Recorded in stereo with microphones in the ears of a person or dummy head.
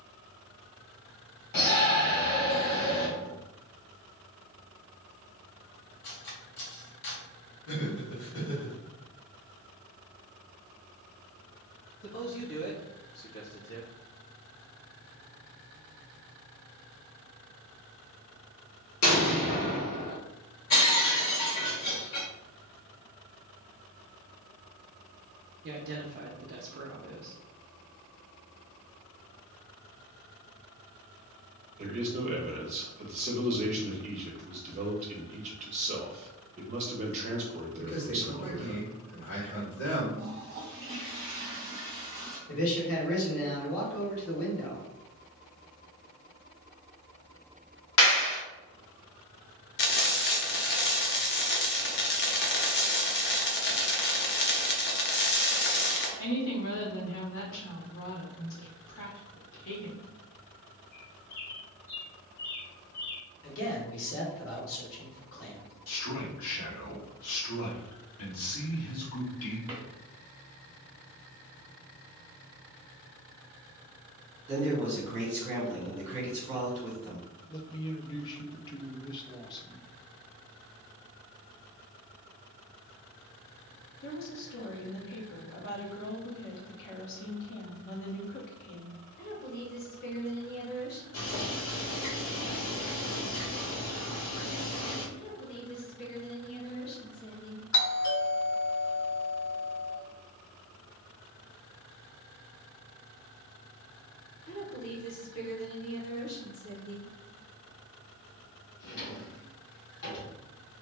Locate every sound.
1.5 s a shout: 55° left (ahead or behind), 1.2 m
6.0 s cutlery clinking: 50° left (ahead or behind), 0.8 m
7.7 s laughter: 65° left (ahead or behind), 1.6 m
12.0 s a man speaking: 65° left (ahead or behind), 1.3 m
19.0 s an explosion: 70° left (ahead or behind), 1.2 m
20.7 s breaking glass: 25° left (ahead or behind), 0.5 m
25.6 s a woman speaking: 60° right (ahead or behind), 0.6 m
31.8 s a man speaking: 40° right (ahead or behind), 0.8 m
37.8 s a man speaking: 65° left (ahead or behind), 1.7 m
40.2 s a toilet flushing: 30° right (ahead or behind), 1.3 m
42.5 s a man speaking: 65° left (ahead or behind), 1.4 m
48.0 s a clap: 80° left, 1.0 m
49.8 s frying: 45° left (ahead or behind), 0.6 m
56.2 s a woman speaking: 70° left (ahead or behind), 1.2 m
60.9 s a bird: 50° left (ahead or behind), 0.8 m
63.4 s a man speaking: 65° left (ahead or behind), 1.4 m
65.9 s a man speaking: 80° left, 1.4 m
69.7 s a drawer: 20° right (ahead or behind), 1.3 m
74.5 s a man speaking: 25° right (ahead or behind), 1.2 m
77.5 s a man speaking: 25° left (ahead or behind), 0.6 m
84.0 s a woman speaking: 65° left (ahead or behind), 1.0 m
89.2 s a woman speaking: 45° left (ahead or behind), 0.8 m
91.1 s boiling: 85° left, 1.7 m
95.2 s a woman speaking: 30° left (ahead or behind), 1.1 m
97.7 s a doorbell: 65° left (ahead or behind), 1.9 m
104.5 s a woman speaking: 70° left (ahead or behind), 1.2 m
108.8 s a drawer: 65° left (ahead or behind), 1.8 m